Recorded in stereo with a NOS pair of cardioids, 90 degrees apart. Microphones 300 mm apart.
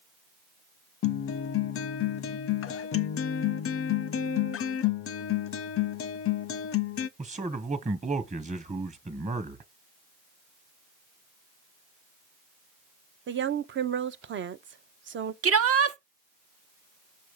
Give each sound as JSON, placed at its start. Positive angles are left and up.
{"t": 1.0, "sound": "a guitar", "azimuth_deg": 50, "distance_m": 0.6}
{"t": 7.2, "sound": "a man speaking", "azimuth_deg": -25, "distance_m": 1.5}
{"t": 13.3, "sound": "a woman speaking", "azimuth_deg": -40, "distance_m": 0.7}
{"t": 15.4, "sound": "a shout", "azimuth_deg": -55, "distance_m": 1.1}